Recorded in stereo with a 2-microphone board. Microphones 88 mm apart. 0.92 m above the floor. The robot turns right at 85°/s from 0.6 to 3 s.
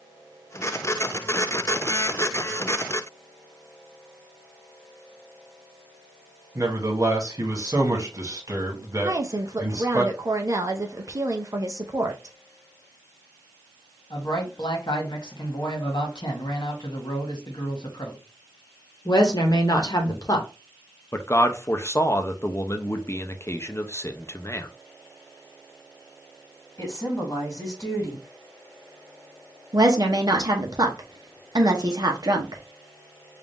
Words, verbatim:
Nevertheless, he was so much disturbed that Hyacinth looked round at Coronel as if appealing for his support. A bright, black-eyed Mexican boy of about ten ran out to the road as the girls approached. Wessner may not have the pluck. But God foresaw that the woman would be an occasion of sin to man. It symbolizes duty. Wessner may not have the pluck, unless he's half drunk.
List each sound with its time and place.
6.5 s a man speaking: 40° right (ahead or behind), 1.3 m
9.0 s a woman speaking: 40° right (ahead or behind), 0.5 m
14.1 s a man speaking: 55° left (ahead or behind), 1.3 m
19.1 s a woman speaking: 50° left (ahead or behind), 1.1 m
21.1 s a man speaking: 30° left (ahead or behind), 0.6 m
26.8 s a woman speaking: 40° left (ahead or behind), 1.9 m
29.7 s a woman speaking: 45° right (ahead or behind), 0.8 m